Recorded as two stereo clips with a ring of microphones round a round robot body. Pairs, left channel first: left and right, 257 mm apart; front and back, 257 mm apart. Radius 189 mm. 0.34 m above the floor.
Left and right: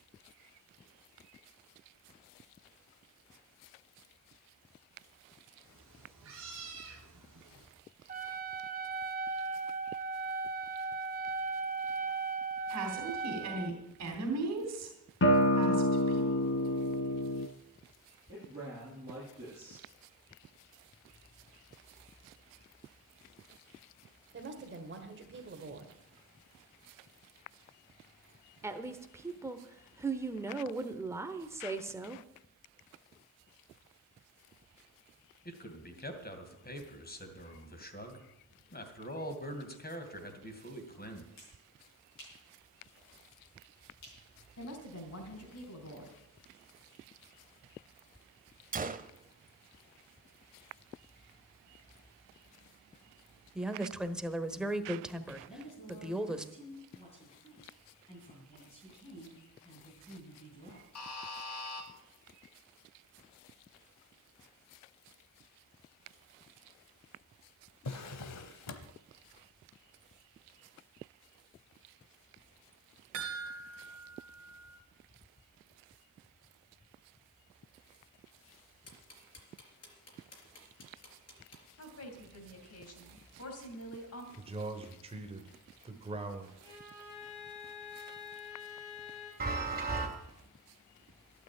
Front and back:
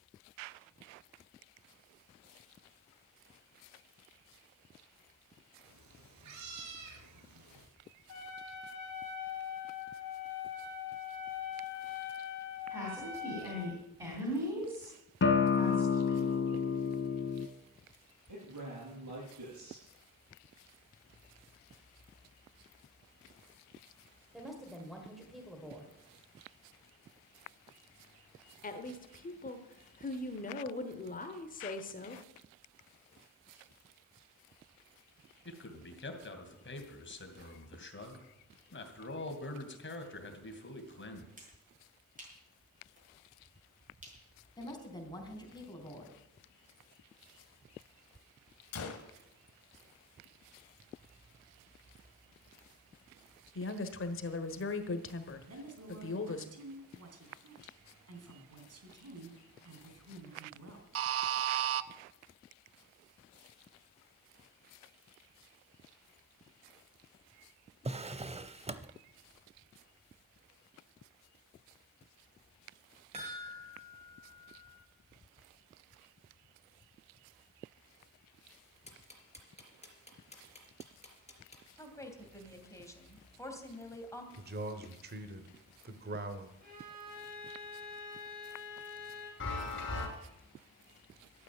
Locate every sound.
5.6 s a cat meowing: 145° right, 2.0 m
8.1 s a trumpet: 30° right, 1.3 m
12.7 s a woman speaking: 105° right, 2.5 m
15.2 s a guitar: 45° left, 1.1 m
18.3 s a man speaking: 170° right, 8.5 m
24.3 s a woman speaking: 90° right, 1.8 m
28.6 s a woman speaking: 15° right, 1.1 m
35.5 s a man speaking: 40° left, 2.5 m
41.4 s a finger snap: 120° left, 6 m
44.6 s a woman speaking: 75° left, 4 m
48.7 s a gunshot: 30° right, 1.0 m
53.5 s a woman speaking: 5° right, 1.3 m
55.5 s a woman speaking: 160° left, 3 m
61.0 s a buzzer: 145° left, 0.6 m
67.8 s a drawer: 110° left, 0.8 m
73.1 s a chime: 115° right, 2.0 m
78.9 s ticking: 65° left, 4 m
81.8 s a woman speaking: 80° left, 3 m
84.4 s a man speaking: 150° right, 1.1 m
86.6 s a violin: 125° left, 6.5 m
89.4 s a chime: 40° right, 2.5 m